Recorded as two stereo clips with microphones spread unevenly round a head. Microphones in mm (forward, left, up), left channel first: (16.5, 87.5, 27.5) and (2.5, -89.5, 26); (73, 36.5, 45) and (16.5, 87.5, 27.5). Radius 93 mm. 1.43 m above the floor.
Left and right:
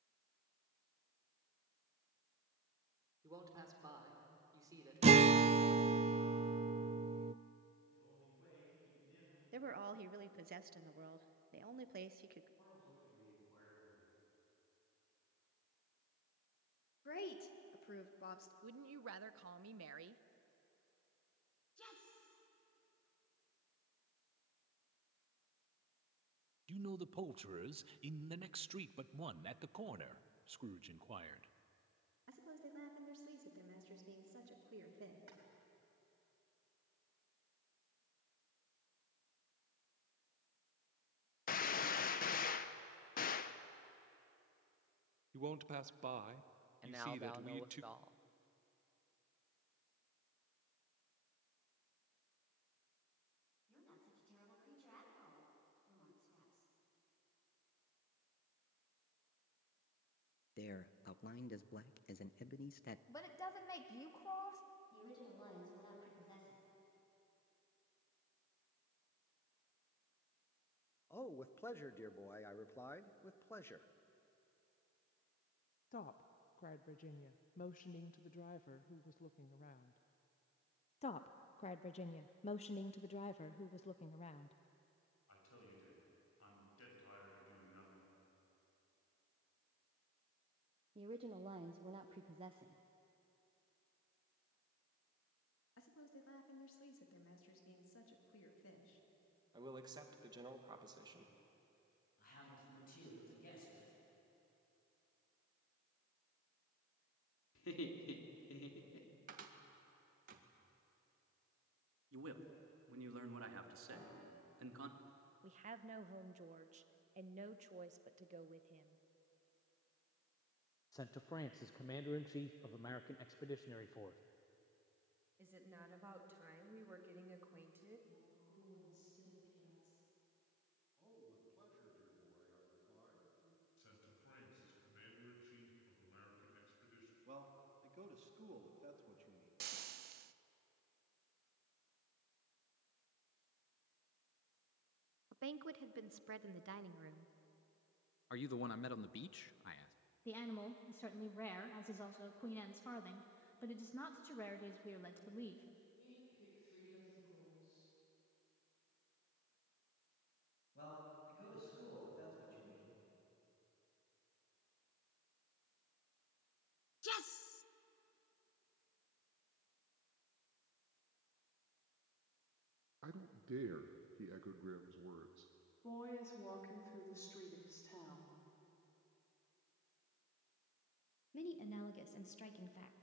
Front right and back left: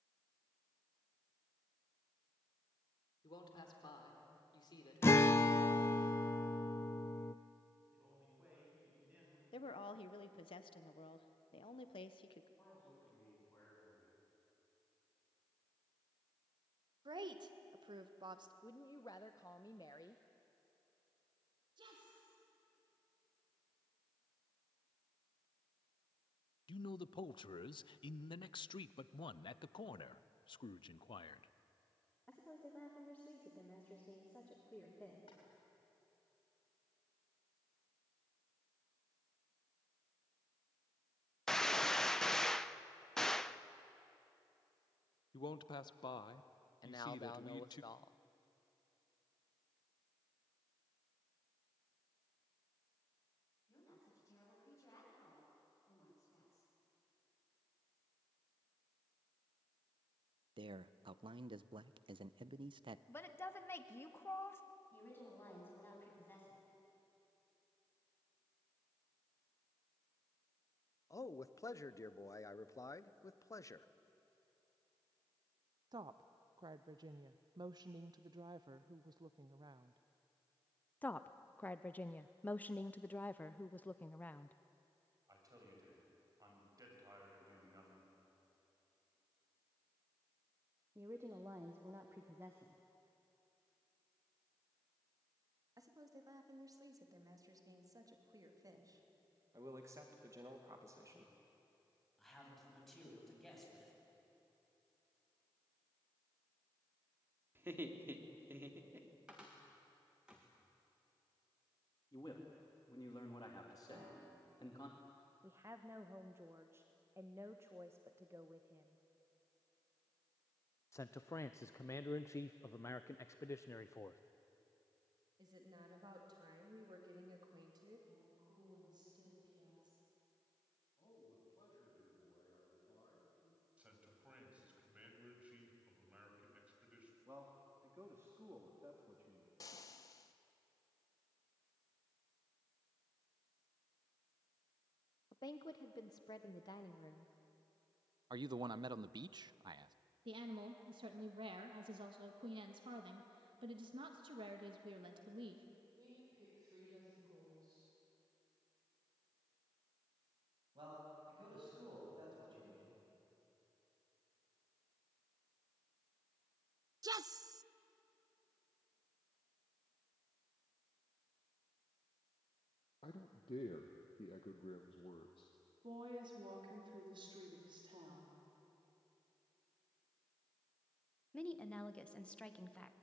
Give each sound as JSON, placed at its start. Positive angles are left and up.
{"t": 3.2, "sound": "a man speaking", "azimuth_deg": -20, "distance_m": 4.0}
{"t": 5.0, "sound": "a guitar", "azimuth_deg": -55, "distance_m": 0.6}
{"t": 7.9, "sound": "a man speaking", "azimuth_deg": 70, "distance_m": 9.0}
{"t": 9.5, "sound": "a woman speaking", "azimuth_deg": -60, "distance_m": 1.1}
{"t": 12.6, "sound": "a man speaking", "azimuth_deg": 20, "distance_m": 10.0}
{"t": 17.1, "sound": "a woman speaking", "azimuth_deg": 125, "distance_m": 1.7}
{"t": 18.6, "sound": "a woman speaking", "azimuth_deg": -110, "distance_m": 0.8}
{"t": 21.8, "sound": "a woman speaking", "azimuth_deg": 170, "distance_m": 3.0}
{"t": 26.7, "sound": "a man speaking", "azimuth_deg": -40, "distance_m": 0.6}
{"t": 32.3, "sound": "a woman speaking", "azimuth_deg": -125, "distance_m": 3.0}
{"t": 35.3, "sound": "a splash", "azimuth_deg": -55, "distance_m": 5.0}
{"t": 41.5, "sound": "a gunshot", "azimuth_deg": 40, "distance_m": 0.9}
{"t": 45.3, "sound": "a man speaking", "azimuth_deg": -45, "distance_m": 0.7}
{"t": 46.8, "sound": "a man speaking", "azimuth_deg": -10, "distance_m": 0.6}
{"t": 53.7, "sound": "a woman speaking", "azimuth_deg": 5, "distance_m": 8.5}
{"t": 60.6, "sound": "a man speaking", "azimuth_deg": 130, "distance_m": 0.7}
{"t": 63.1, "sound": "a woman speaking", "azimuth_deg": 15, "distance_m": 1.9}
{"t": 64.9, "sound": "a woman speaking", "azimuth_deg": 20, "distance_m": 9.0}
{"t": 71.1, "sound": "a man speaking", "azimuth_deg": 10, "distance_m": 0.9}
{"t": 75.9, "sound": "a woman speaking", "azimuth_deg": 130, "distance_m": 0.6}
{"t": 81.0, "sound": "a woman speaking", "azimuth_deg": 30, "distance_m": 0.6}
{"t": 85.3, "sound": "a man speaking", "azimuth_deg": 95, "distance_m": 7.5}
{"t": 91.0, "sound": "a woman speaking", "azimuth_deg": -155, "distance_m": 0.9}
{"t": 95.8, "sound": "a woman speaking", "azimuth_deg": 100, "distance_m": 3.0}
{"t": 99.5, "sound": "a man speaking", "azimuth_deg": -165, "distance_m": 2.0}
{"t": 102.2, "sound": "a man speaking", "azimuth_deg": 45, "distance_m": 9.0}
{"t": 107.5, "sound": "laughter", "azimuth_deg": 75, "distance_m": 3.0}
{"t": 109.3, "sound": "a cupboard door", "azimuth_deg": -140, "distance_m": 1.9}
{"t": 112.1, "sound": "a man speaking", "azimuth_deg": -110, "distance_m": 2.5}
{"t": 113.9, "sound": "a piano", "azimuth_deg": 140, "distance_m": 9.5}
{"t": 115.4, "sound": "a woman speaking", "azimuth_deg": -150, "distance_m": 1.1}
{"t": 120.9, "sound": "a man speaking", "azimuth_deg": 15, "distance_m": 0.8}
{"t": 125.4, "sound": "a woman speaking", "azimuth_deg": -175, "distance_m": 2.5}
{"t": 128.1, "sound": "a woman speaking", "azimuth_deg": 115, "distance_m": 6.0}
{"t": 131.0, "sound": "a man speaking", "azimuth_deg": -5, "distance_m": 9.0}
{"t": 133.8, "sound": "a man speaking", "azimuth_deg": 65, "distance_m": 7.0}
{"t": 137.2, "sound": "a man speaking", "azimuth_deg": -150, "distance_m": 2.5}
{"t": 139.6, "sound": "frying", "azimuth_deg": -75, "distance_m": 0.5}
{"t": 145.3, "sound": "a woman speaking", "azimuth_deg": -100, "distance_m": 1.1}
{"t": 148.3, "sound": "a man speaking", "azimuth_deg": 110, "distance_m": 0.6}
{"t": 150.2, "sound": "a woman speaking", "azimuth_deg": 165, "distance_m": 1.6}
{"t": 156.0, "sound": "a woman speaking", "azimuth_deg": 100, "distance_m": 6.0}
{"t": 160.8, "sound": "a man speaking", "azimuth_deg": 130, "distance_m": 7.5}
{"t": 167.0, "sound": "a woman speaking", "azimuth_deg": 100, "distance_m": 0.6}
{"t": 173.0, "sound": "a man speaking", "azimuth_deg": -75, "distance_m": 0.9}
{"t": 175.8, "sound": "a woman speaking", "azimuth_deg": 160, "distance_m": 4.0}
{"t": 181.3, "sound": "a woman speaking", "azimuth_deg": 35, "distance_m": 1.5}